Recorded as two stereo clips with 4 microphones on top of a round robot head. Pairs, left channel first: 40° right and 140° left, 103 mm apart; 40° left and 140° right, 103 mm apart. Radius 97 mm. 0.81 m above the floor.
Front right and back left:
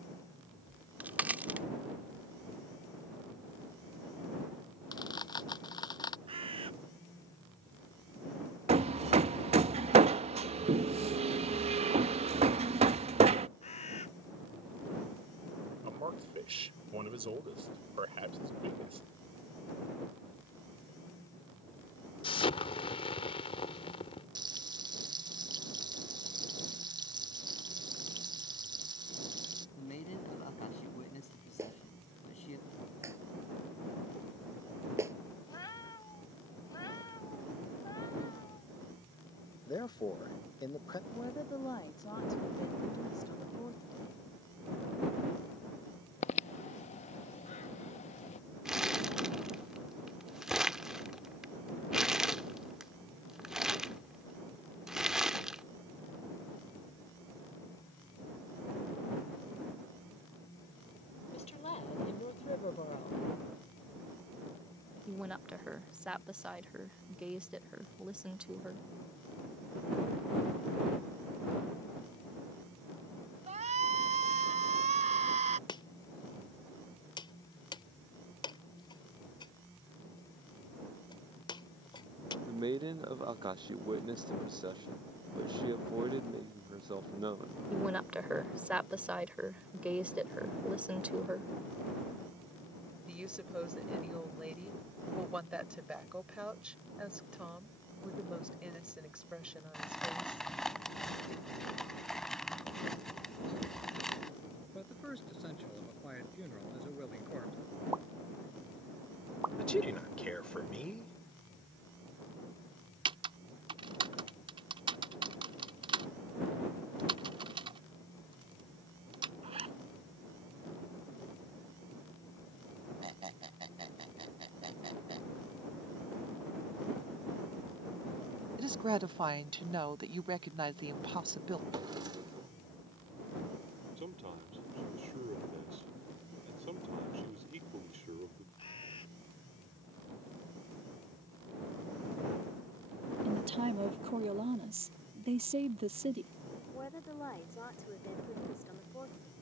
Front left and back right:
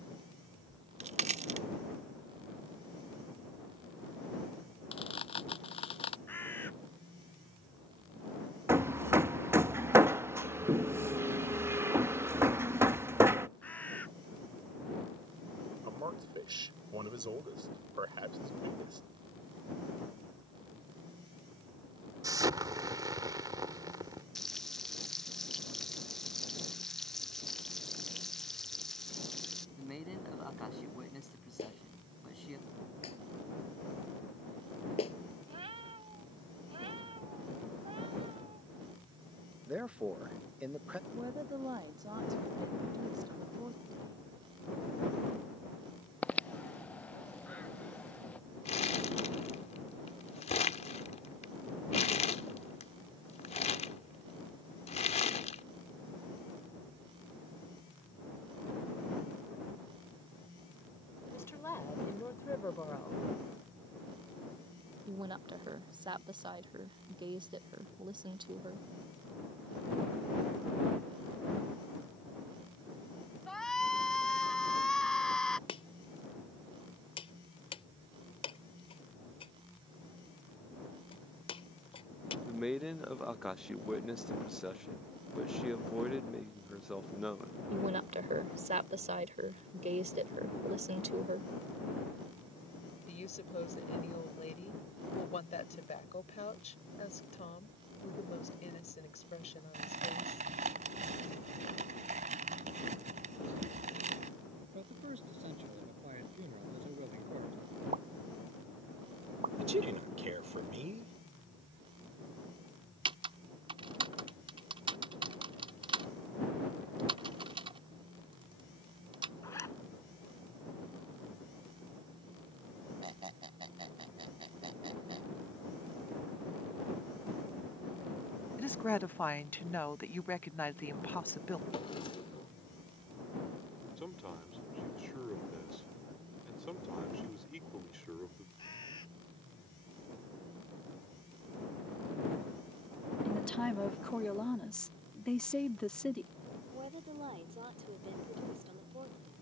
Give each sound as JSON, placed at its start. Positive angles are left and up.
{"t": 0.7, "sound": "a crack", "azimuth_deg": -145}
{"t": 4.9, "sound": "a squeak", "azimuth_deg": 10}
{"t": 6.3, "sound": "a bird", "azimuth_deg": 110}
{"t": 8.7, "sound": "hammering", "azimuth_deg": 155}
{"t": 13.6, "sound": "a bird", "azimuth_deg": -35}
{"t": 15.8, "sound": "a man speaking", "azimuth_deg": 175}
{"t": 22.2, "sound": "an explosion", "azimuth_deg": -80}
{"t": 24.4, "sound": "frying", "azimuth_deg": 125}
{"t": 29.8, "sound": "a man speaking", "azimuth_deg": -50}
{"t": 31.6, "sound": "a clap", "azimuth_deg": 75}
{"t": 35.5, "sound": "a cat meowing", "azimuth_deg": -100}
{"t": 39.7, "sound": "a man speaking", "azimuth_deg": -65}
{"t": 41.1, "sound": "a woman speaking", "azimuth_deg": -90}
{"t": 46.2, "sound": "breathing", "azimuth_deg": -35}
{"t": 48.6, "sound": "crumpling", "azimuth_deg": 55}
{"t": 61.3, "sound": "a woman speaking", "azimuth_deg": -25}
{"t": 65.1, "sound": "a woman speaking", "azimuth_deg": -145}
{"t": 73.5, "sound": "a shout", "azimuth_deg": 125}
{"t": 75.7, "sound": "chopping", "azimuth_deg": 5}
{"t": 82.5, "sound": "a man speaking", "azimuth_deg": 140}
{"t": 87.7, "sound": "a woman speaking", "azimuth_deg": -145}
{"t": 93.1, "sound": "a woman speaking", "azimuth_deg": 55}
{"t": 99.7, "sound": "crumpling", "azimuth_deg": -130}
{"t": 104.7, "sound": "a man speaking", "azimuth_deg": -130}
{"t": 107.9, "sound": "a pop", "azimuth_deg": -150}
{"t": 109.6, "sound": "a man speaking", "azimuth_deg": -125}
{"t": 113.0, "sound": "typing on a keyboard", "azimuth_deg": 180}
{"t": 119.4, "sound": "a zipper", "azimuth_deg": 105}
{"t": 123.0, "sound": "a squeak", "azimuth_deg": 180}
{"t": 128.6, "sound": "a woman speaking", "azimuth_deg": 110}
{"t": 131.7, "sound": "a drawer", "azimuth_deg": 85}
{"t": 134.0, "sound": "a man speaking", "azimuth_deg": 135}
{"t": 138.6, "sound": "a bird", "azimuth_deg": -5}
{"t": 143.2, "sound": "a woman speaking", "azimuth_deg": 125}
{"t": 146.7, "sound": "a woman speaking", "azimuth_deg": -110}